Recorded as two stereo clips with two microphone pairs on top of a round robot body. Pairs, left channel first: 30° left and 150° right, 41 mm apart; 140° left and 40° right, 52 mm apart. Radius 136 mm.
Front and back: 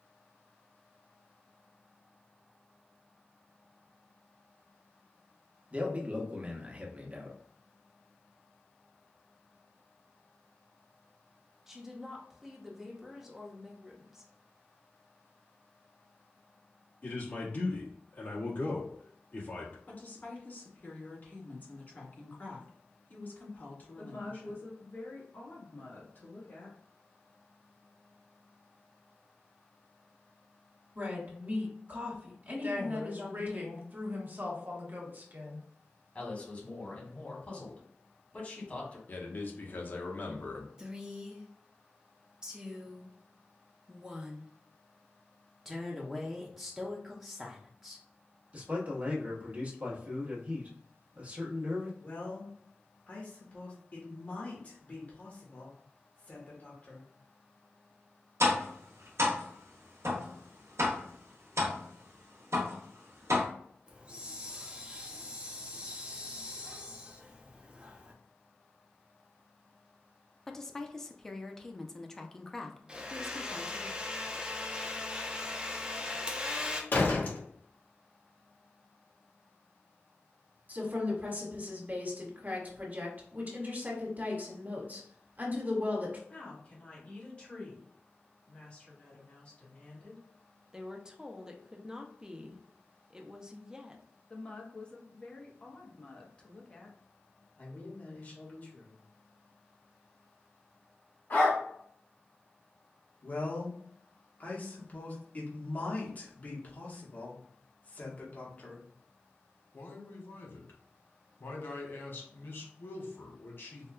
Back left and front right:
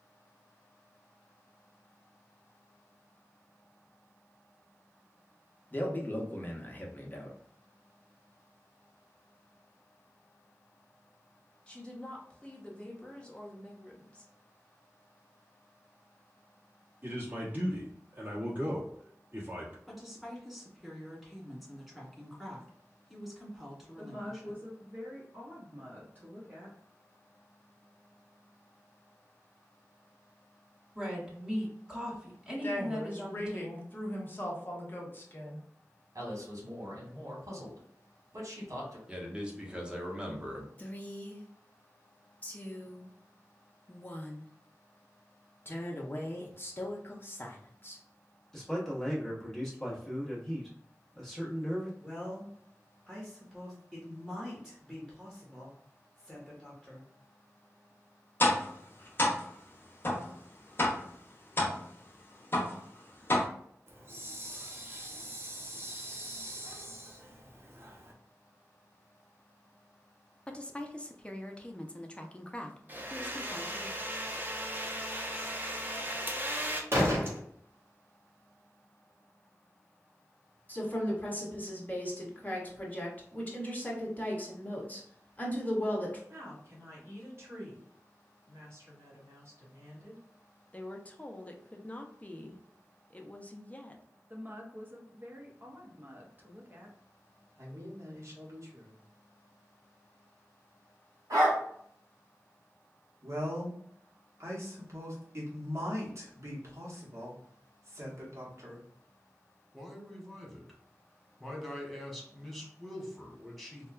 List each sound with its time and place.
5.7 s a man speaking: 165° left, 1.0 m
11.7 s a woman speaking: 140° left, 1.1 m
17.0 s a man speaking: 10° left, 1.6 m
19.9 s a woman speaking: 50° left, 1.9 m
24.0 s a woman speaking: 10° left, 1.5 m
30.9 s a woman speaking: 110° right, 1.6 m
32.6 s a woman speaking: straight behind, 1.3 m
36.1 s a man speaking: 25° right, 1.6 m
39.1 s a man speaking: 35° left, 1.1 m
40.8 s a woman speaking: 150° left, 0.7 m
45.6 s a woman speaking: 125° left, 0.7 m
48.5 s a man speaking: 145° right, 1.3 m
52.0 s a man speaking: 50° left, 1.2 m
58.4 s tapping: 165° right, 0.7 m
63.9 s a hiss: 85° right, 0.6 m
70.5 s a woman speaking: 95° left, 0.7 m
72.9 s a blender: 90° right, 0.8 m
76.9 s a door slam: straight ahead, 1.4 m
80.7 s a woman speaking: straight behind, 1.6 m
86.3 s a woman speaking: 20° right, 1.9 m
90.7 s a woman speaking: 145° left, 0.7 m
94.3 s a woman speaking: 20° right, 1.0 m
97.6 s a man speaking: 20° right, 1.4 m
101.3 s a dog barking: 20° right, 1.2 m
103.2 s a man speaking: 20° right, 1.2 m
109.7 s a man speaking: 55° left, 1.4 m